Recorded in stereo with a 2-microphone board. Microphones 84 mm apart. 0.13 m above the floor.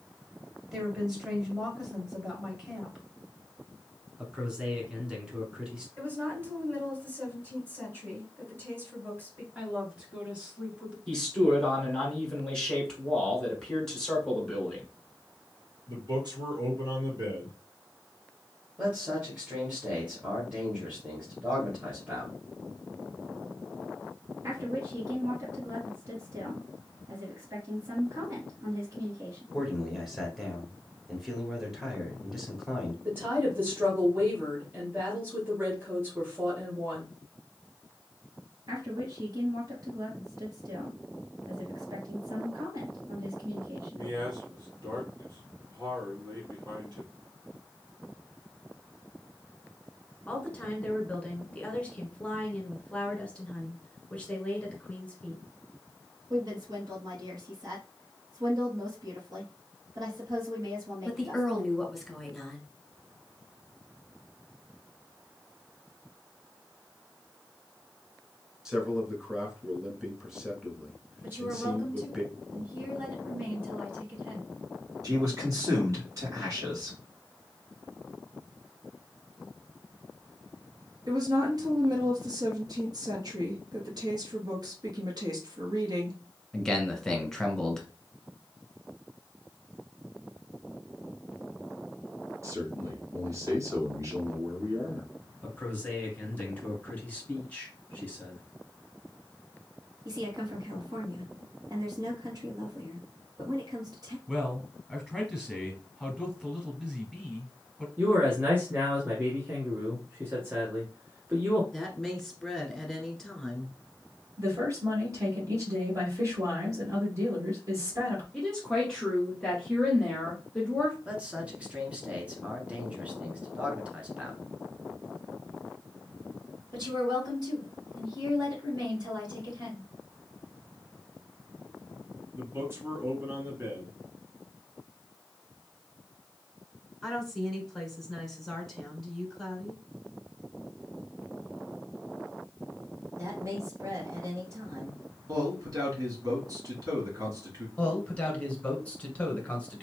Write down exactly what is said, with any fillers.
There have been strange moccasins about my camp. A prosaic ending to a pretty... It was not until the middle of the seventeenth century that the taste for books began. I love to go to sleep with... He stood on an unevenly shaped wall that appeared to circle the building. The books were open on the bed. But such extreme states are dangerous things to dogmatize about. After which he again walked up to Gluck and stood still, as if expecting some comment on his communication. Accordingly, I sat down, and feeling rather tired and disinclined. The tide of the struggle wavered, and battles with the redcoats were fought and won. After which he again walked up to Gluck and stood still, as if expecting some comment on his communication. Miasmas, darkness, horror lay behind him. All the time they were building, the others came flying in with flower dust and honey, which they laid at the queen's feet. We've been swindled, my dears, he said. Swindled most beautifully. But I suppose we may as well make But the, the Earl knew what was going on. Several of the craft were limping perceptibly. But you are welcome to it, and here let it remain till I take it home. She was consumed to ashes. It was not until the middle of the seventeenth century that the taste for books became a taste for reading. Again the thing trembled. Certainly. Only say so and we shall know where we are. A prosaic ending to a pretty speech, she said. You see, I come from California, and there's no country lovelier. But when it comes to town... Well, I've tried to say, how doth the little busy bee, but... You are as nice now as my baby kangaroo, she said sadly. But you will... That may spread at any time. The first money taken each day by fishwives and other dealers is spat up. It is quite true that here and there, the dwarf... But such extreme states are dangerous things to dogmatize about. But you are welcome to it, and here let it remain till I take it home. The books were open on the bed. I don't see any place as nice as our town, do you, Cloudy? That may spread at any time. Hull put out his boats to tow the Constitution. Hull put out his boats to tow the Constitution.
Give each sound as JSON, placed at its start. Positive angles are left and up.
{"t": 0.7, "sound": "a woman speaking", "side_deg": -10, "distance_m": 2.0}
{"t": 4.2, "sound": "a man speaking", "side_deg": -10, "distance_m": 1.2}
{"t": 6.0, "sound": "a woman speaking", "side_deg": -25, "distance_m": 1.9}
{"t": 9.6, "sound": "a woman speaking", "side_deg": -15, "distance_m": 1.9}
{"t": 11.1, "sound": "a man speaking", "side_deg": 5, "distance_m": 1.8}
{"t": 15.9, "sound": "a man speaking", "side_deg": -60, "distance_m": 3.0}
{"t": 18.8, "sound": "a man speaking", "side_deg": -15, "distance_m": 2.5}
{"t": 24.4, "sound": "a woman speaking", "side_deg": -40, "distance_m": 3.0}
{"t": 29.5, "sound": "a man speaking", "side_deg": -5, "distance_m": 1.8}
{"t": 33.0, "sound": "a woman speaking", "side_deg": -25, "distance_m": 2.5}
{"t": 38.7, "sound": "a woman speaking", "side_deg": -50, "distance_m": 3.0}
{"t": 43.9, "sound": "a man speaking", "side_deg": -60, "distance_m": 2.5}
{"t": 50.3, "sound": "a woman speaking", "side_deg": 15, "distance_m": 1.1}
{"t": 56.3, "sound": "a woman speaking", "side_deg": -50, "distance_m": 2.5}
{"t": 61.0, "sound": "a woman speaking", "side_deg": 0, "distance_m": 1.1}
{"t": 68.7, "sound": "a man speaking", "side_deg": -5, "distance_m": 1.2}
{"t": 71.2, "sound": "a woman speaking", "side_deg": -25, "distance_m": 1.9}
{"t": 75.0, "sound": "a man speaking", "side_deg": -45, "distance_m": 3.0}
{"t": 81.1, "sound": "a woman speaking", "side_deg": -55, "distance_m": 1.8}
{"t": 86.5, "sound": "a man speaking", "side_deg": 5, "distance_m": 1.1}
{"t": 92.4, "sound": "a man speaking", "side_deg": -40, "distance_m": 1.8}
{"t": 95.4, "sound": "a man speaking", "side_deg": 20, "distance_m": 1.8}
{"t": 100.0, "sound": "a woman speaking", "side_deg": -50, "distance_m": 3.0}
{"t": 104.3, "sound": "a man speaking", "side_deg": -10, "distance_m": 1.6}
{"t": 108.0, "sound": "a man speaking", "side_deg": -25, "distance_m": 1.5}
{"t": 111.7, "sound": "a woman speaking", "side_deg": 0, "distance_m": 1.5}
{"t": 114.4, "sound": "a woman speaking", "side_deg": -40, "distance_m": 2.0}
{"t": 118.3, "sound": "a woman speaking", "side_deg": 0, "distance_m": 1.3}
{"t": 121.0, "sound": "a man speaking", "side_deg": -15, "distance_m": 1.2}
{"t": 126.7, "sound": "a woman speaking", "side_deg": -60, "distance_m": 3.0}
{"t": 132.3, "sound": "a man speaking", "side_deg": -30, "distance_m": 1.2}
{"t": 137.0, "sound": "a woman speaking", "side_deg": 0, "distance_m": 1.5}
{"t": 143.2, "sound": "a woman speaking", "side_deg": -40, "distance_m": 2.0}
{"t": 145.3, "sound": "a man speaking", "side_deg": -50, "distance_m": 2.5}
{"t": 147.8, "sound": "a man speaking", "side_deg": 15, "distance_m": 1.3}